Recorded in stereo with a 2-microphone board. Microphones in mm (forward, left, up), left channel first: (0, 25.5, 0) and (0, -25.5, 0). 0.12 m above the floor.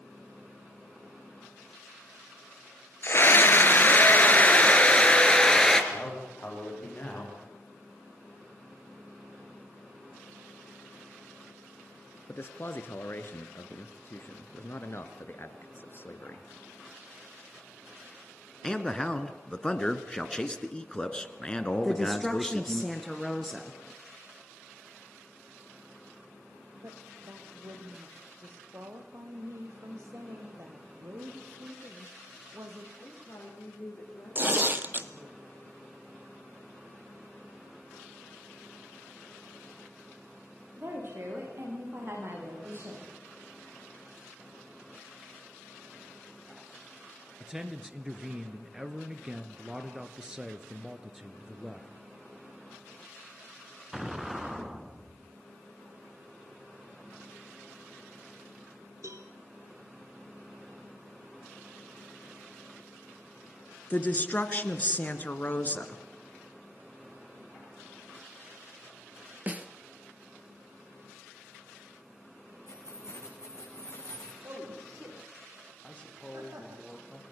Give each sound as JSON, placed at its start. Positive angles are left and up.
{"t": 3.0, "sound": "a scream", "side_deg": 50, "distance_m": 2.0}
{"t": 5.9, "sound": "a man speaking", "side_deg": 35, "distance_m": 10.0}
{"t": 12.3, "sound": "a man speaking", "side_deg": 45, "distance_m": 1.9}
{"t": 18.6, "sound": "a man speaking", "side_deg": 15, "distance_m": 1.7}
{"t": 21.8, "sound": "a woman speaking", "side_deg": 10, "distance_m": 1.4}
{"t": 26.8, "sound": "a woman speaking", "side_deg": -60, "distance_m": 4.5}
{"t": 33.0, "sound": "a woman speaking", "side_deg": 75, "distance_m": 7.0}
{"t": 34.4, "sound": "tearing paper", "side_deg": -35, "distance_m": 1.3}
{"t": 40.8, "sound": "a woman speaking", "side_deg": -45, "distance_m": 9.5}
{"t": 47.4, "sound": "a man speaking", "side_deg": -15, "distance_m": 1.8}
{"t": 53.9, "sound": "an explosion", "side_deg": -15, "distance_m": 1.7}
{"t": 59.0, "sound": "a cowbell", "side_deg": -70, "distance_m": 2.5}
{"t": 63.9, "sound": "a woman speaking", "side_deg": 35, "distance_m": 1.8}
{"t": 69.5, "sound": "a snare drum", "side_deg": -30, "distance_m": 1.4}
{"t": 72.7, "sound": "keys jangling", "side_deg": 60, "distance_m": 6.5}
{"t": 74.4, "sound": "a man speaking", "side_deg": -80, "distance_m": 8.5}
{"t": 75.8, "sound": "a man speaking", "side_deg": 20, "distance_m": 4.5}